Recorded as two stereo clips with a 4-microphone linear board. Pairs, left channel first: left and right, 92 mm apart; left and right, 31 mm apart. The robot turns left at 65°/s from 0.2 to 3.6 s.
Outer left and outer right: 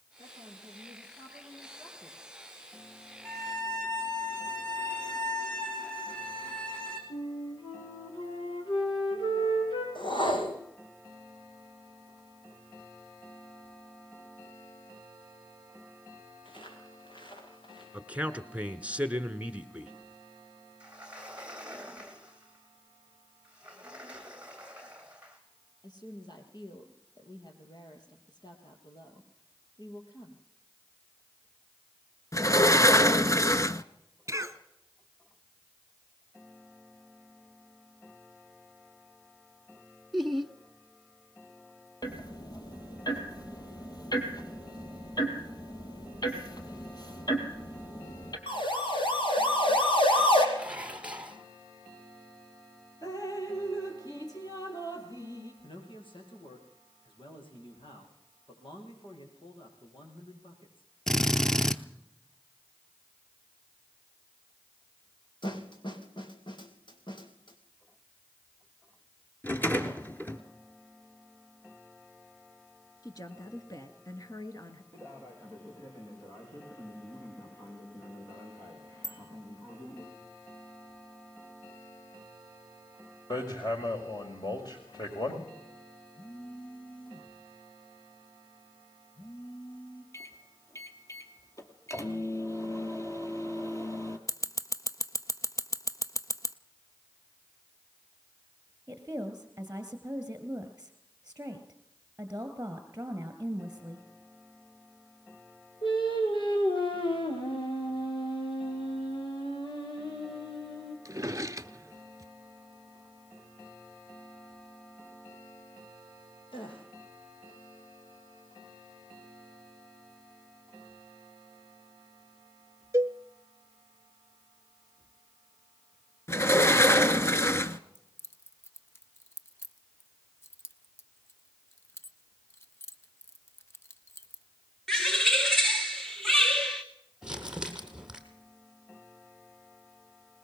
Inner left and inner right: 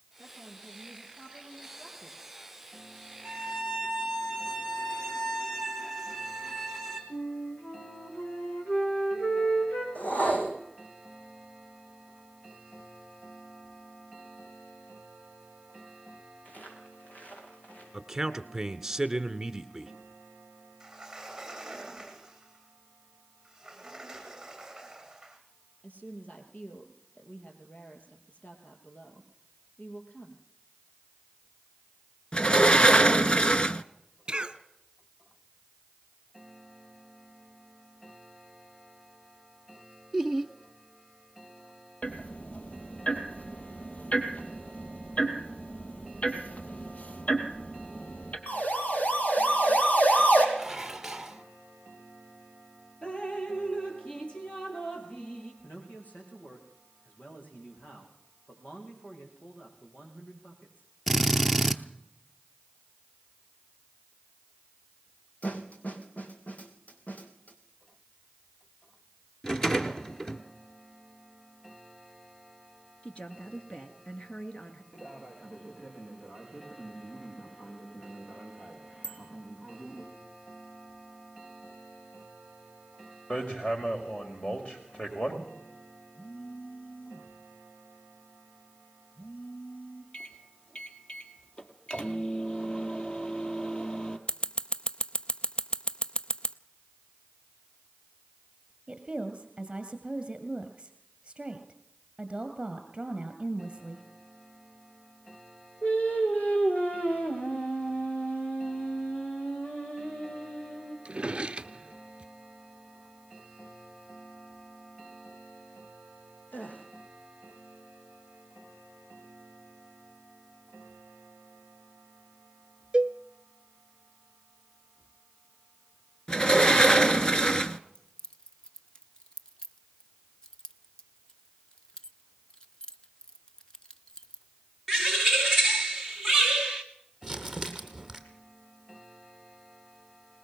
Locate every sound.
0.2 s a woman speaking: 50° right, 5 m; by 2.2 s straight behind, 5 m
3.2 s a violin: 10° right (ahead or behind), 4.5 m; by 7.0 s 10° left (ahead or behind), 4.5 m
7.1 s a flute: 80° left, 7 m
9.9 s a whoosh: 65° left (ahead or behind), 3 m
16.4 s footsteps: 65° left (ahead or behind), 9 m; by 17.8 s 60° left (ahead or behind), 10 m
17.9 s a man speaking: 15° right (ahead or behind), 1.2 m
20.8 s a sliding door: 15° right (ahead or behind), 3 m
25.8 s a woman speaking: 55° left (ahead or behind), 4 m
32.3 s a sliding door: 35° left (ahead or behind), 0.7 m
34.3 s a cough: 30° right (ahead or behind), 1.7 m
40.1 s laughter: centre (ahead or behind), 1.1 m
42.0 s ticking: 50° left (ahead or behind), 2.5 m
48.5 s a siren: 60° left (ahead or behind), 4 m; by 50.5 s 75° left (ahead or behind), 5 m
50.5 s dishes clattering: 15° right (ahead or behind), 1.7 m
53.0 s dripping: 45° left (ahead or behind), 3.5 m
55.6 s a man speaking: 70° left (ahead or behind), 6.5 m
61.1 s a drill: 5° left (ahead or behind), 0.9 m
65.4 s a snare drum: 60° left (ahead or behind), 3 m
69.4 s a rattle: 20° left (ahead or behind), 1.9 m
73.0 s a woman speaking: 40° left (ahead or behind), 2 m
74.9 s a man speaking: 35° left (ahead or behind), 6.5 m
79.0 s a bicycle bell: 50° left (ahead or behind), 3.5 m
83.3 s hammering: 50° left (ahead or behind), 5 m
86.1 s a phone buzzing: 75° left (ahead or behind), 4.5 m
90.1 s a microwave: 35° left (ahead or behind), 2 m
94.3 s scissors: 40° left (ahead or behind), 0.6 m
98.9 s a woman speaking: 20° right (ahead or behind), 2 m
105.8 s singing: 70° left (ahead or behind), 5 m
111.0 s a drawer: 40° right (ahead or behind), 0.6 m
116.5 s a gasp: 75° left (ahead or behind), 3.5 m
122.9 s a cowbell: 35° right (ahead or behind), 0.8 m
126.3 s a sliding door: 30° left (ahead or behind), 0.9 m
128.0 s keys jangling: 30° left (ahead or behind), 0.9 m
134.9 s a bird: 5° left (ahead or behind), 2 m
137.2 s crumpling: 10° right (ahead or behind), 2.5 m